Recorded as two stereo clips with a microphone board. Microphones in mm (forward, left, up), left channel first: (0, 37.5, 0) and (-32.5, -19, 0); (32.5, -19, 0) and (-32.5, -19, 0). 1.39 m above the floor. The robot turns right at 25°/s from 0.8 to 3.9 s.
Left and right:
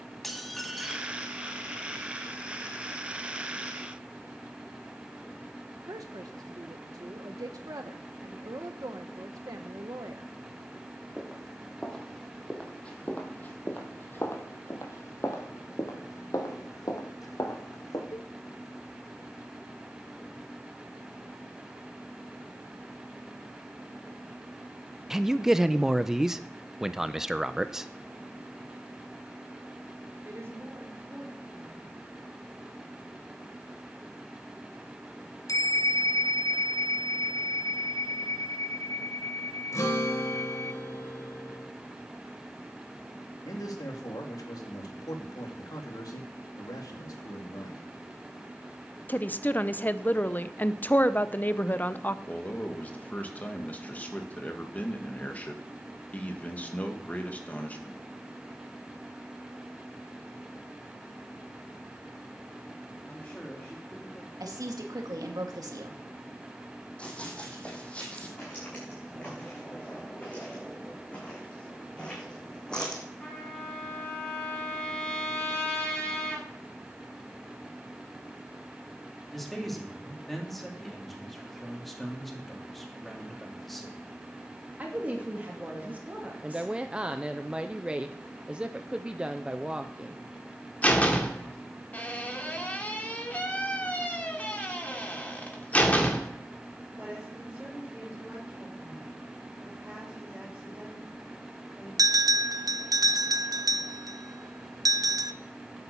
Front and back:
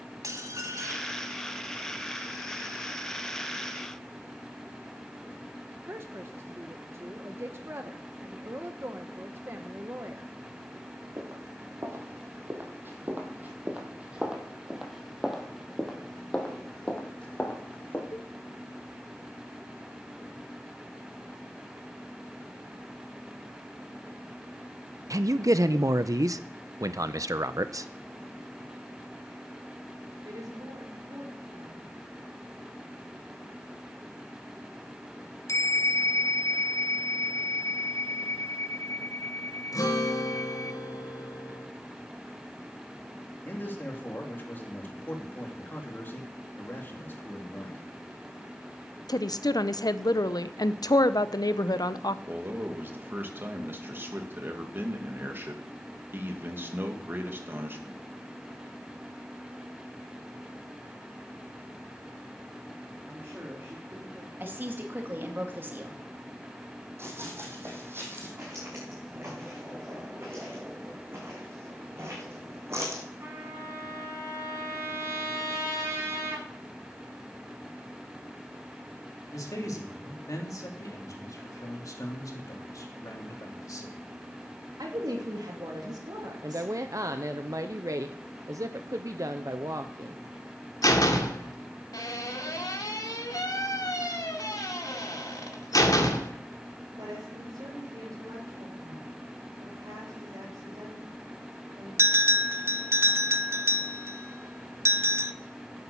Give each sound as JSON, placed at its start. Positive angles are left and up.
{"t": 0.2, "sound": "dishes clattering", "azimuth_deg": 150, "distance_m": 1.9}
{"t": 5.9, "sound": "a woman speaking", "azimuth_deg": -130, "distance_m": 0.8}
{"t": 11.2, "sound": "footsteps", "azimuth_deg": 150, "distance_m": 3.5}
{"t": 18.1, "sound": "a cowbell", "azimuth_deg": 40, "distance_m": 1.1}
{"t": 25.1, "sound": "a man speaking", "azimuth_deg": 160, "distance_m": 0.5}
{"t": 30.2, "sound": "a woman speaking", "azimuth_deg": -170, "distance_m": 4.5}
{"t": 35.5, "sound": "a bell", "azimuth_deg": 35, "distance_m": 0.8}
{"t": 39.7, "sound": "a guitar", "azimuth_deg": 20, "distance_m": 4.0}
{"t": 43.5, "sound": "a man speaking", "azimuth_deg": 55, "distance_m": 3.0}
{"t": 49.1, "sound": "a woman speaking", "azimuth_deg": 0, "distance_m": 0.6}
{"t": 52.3, "sound": "a man speaking", "azimuth_deg": 125, "distance_m": 1.8}
{"t": 63.1, "sound": "a man speaking", "azimuth_deg": 130, "distance_m": 2.5}
{"t": 64.4, "sound": "a woman speaking", "azimuth_deg": -125, "distance_m": 2.5}
{"t": 67.0, "sound": "running footsteps", "azimuth_deg": 130, "distance_m": 4.5}
{"t": 68.4, "sound": "footsteps", "azimuth_deg": 125, "distance_m": 7.0}
{"t": 73.2, "sound": "a trumpet", "azimuth_deg": 135, "distance_m": 4.5}
{"t": 79.3, "sound": "a man speaking", "azimuth_deg": -25, "distance_m": 3.0}
{"t": 84.8, "sound": "a woman speaking", "azimuth_deg": 175, "distance_m": 2.5}
{"t": 86.4, "sound": "a woman speaking", "azimuth_deg": 170, "distance_m": 0.7}
{"t": 90.8, "sound": "a door slam", "azimuth_deg": -5, "distance_m": 2.0}
{"t": 97.0, "sound": "a woman speaking", "azimuth_deg": 175, "distance_m": 5.5}
{"t": 102.0, "sound": "a bell", "azimuth_deg": -130, "distance_m": 0.6}